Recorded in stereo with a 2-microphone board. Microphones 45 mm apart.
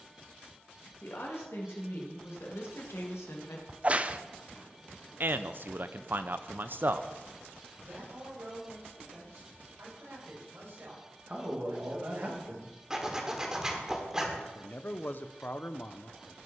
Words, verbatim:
The oddest thing to me was that Mister Jameson had... And I'll see what I can find out for myself. That whole row of plants, I planted it myself. How will all that happen? There never was a prouder mama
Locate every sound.
1.0 s a woman speaking: 60° left (ahead or behind), 3 m; by 3.6 s 85° left, 1.9 m
3.7 s a crack: 30° right (ahead or behind), 0.5 m
5.2 s a man speaking: 50° right (ahead or behind), 0.7 m
7.8 s a man speaking: 80° right, 6 m
11.3 s a man speaking: 40° right (ahead or behind), 2.5 m
12.9 s a zipper: 15° right (ahead or behind), 1.7 m
14.6 s a man speaking: 45° left (ahead or behind), 0.6 m